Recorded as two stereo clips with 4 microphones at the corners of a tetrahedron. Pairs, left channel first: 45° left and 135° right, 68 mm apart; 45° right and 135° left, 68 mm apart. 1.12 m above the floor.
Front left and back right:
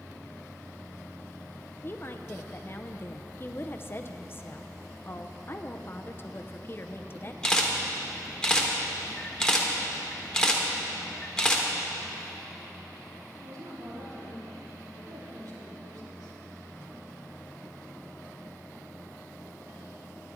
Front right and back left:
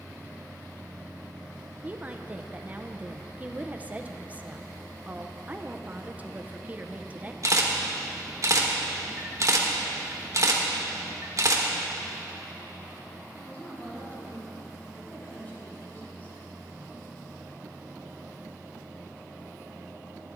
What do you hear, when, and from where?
1.8 s a woman speaking: 80° left, 0.5 m
7.4 s a camera shutter: 120° left, 1.0 m
13.4 s a woman speaking: 110° right, 2.5 m